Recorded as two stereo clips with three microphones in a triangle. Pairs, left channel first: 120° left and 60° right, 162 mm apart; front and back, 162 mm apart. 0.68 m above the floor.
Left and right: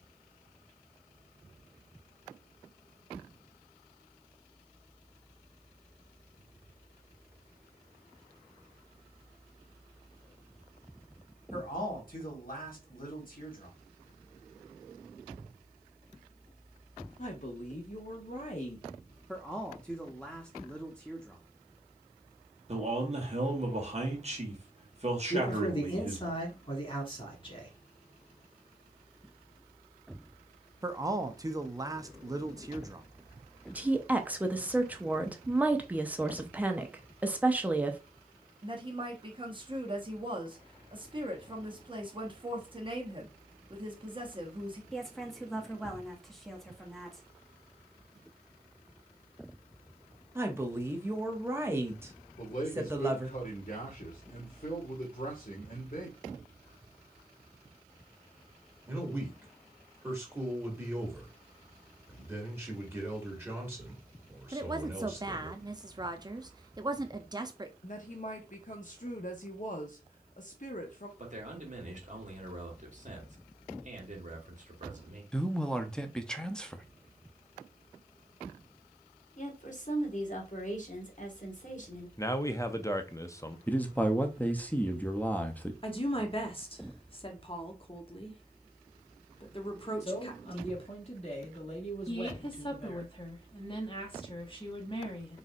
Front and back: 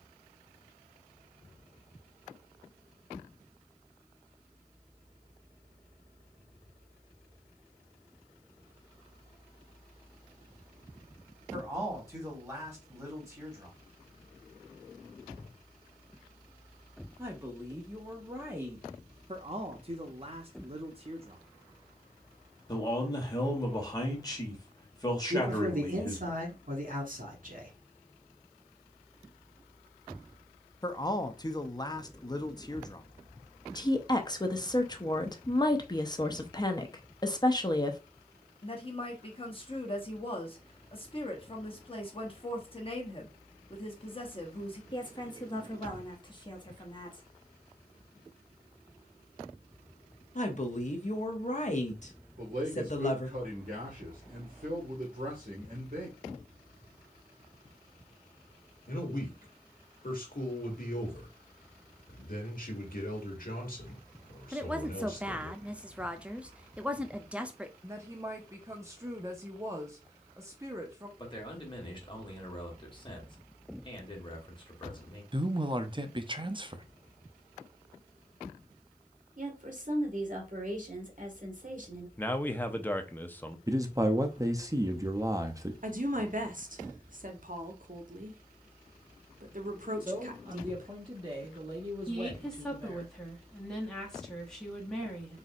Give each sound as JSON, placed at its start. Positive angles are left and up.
{"t": 11.5, "sound": "a man speaking", "azimuth_deg": 110, "distance_m": 2.0}
{"t": 17.2, "sound": "a woman speaking", "azimuth_deg": 110, "distance_m": 0.8}
{"t": 19.3, "sound": "a man speaking", "azimuth_deg": -160, "distance_m": 0.7}
{"t": 22.7, "sound": "a man speaking", "azimuth_deg": -55, "distance_m": 1.4}
{"t": 25.3, "sound": "a man speaking", "azimuth_deg": 170, "distance_m": 1.8}
{"t": 30.8, "sound": "a man speaking", "azimuth_deg": -25, "distance_m": 0.5}
{"t": 33.8, "sound": "a woman speaking", "azimuth_deg": 10, "distance_m": 0.7}
{"t": 38.6, "sound": "a woman speaking", "azimuth_deg": -25, "distance_m": 1.1}
{"t": 44.9, "sound": "a woman speaking", "azimuth_deg": 35, "distance_m": 1.2}
{"t": 50.4, "sound": "a woman speaking", "azimuth_deg": 10, "distance_m": 1.0}
{"t": 52.4, "sound": "a man speaking", "azimuth_deg": 155, "distance_m": 1.6}
{"t": 58.9, "sound": "a man speaking", "azimuth_deg": 15, "distance_m": 1.5}
{"t": 64.5, "sound": "a woman speaking", "azimuth_deg": -100, "distance_m": 0.6}
{"t": 67.8, "sound": "a woman speaking", "azimuth_deg": 115, "distance_m": 0.7}
{"t": 71.2, "sound": "a man speaking", "azimuth_deg": -50, "distance_m": 1.5}
{"t": 75.3, "sound": "a man speaking", "azimuth_deg": -160, "distance_m": 0.5}
{"t": 79.4, "sound": "a woman speaking", "azimuth_deg": 150, "distance_m": 1.6}
{"t": 82.2, "sound": "a man speaking", "azimuth_deg": 65, "distance_m": 0.6}
{"t": 83.7, "sound": "a man speaking", "azimuth_deg": 180, "distance_m": 0.6}
{"t": 85.8, "sound": "a woman speaking", "azimuth_deg": 170, "distance_m": 1.0}
{"t": 90.0, "sound": "a man speaking", "azimuth_deg": 135, "distance_m": 1.4}
{"t": 92.1, "sound": "a woman speaking", "azimuth_deg": 85, "distance_m": 1.2}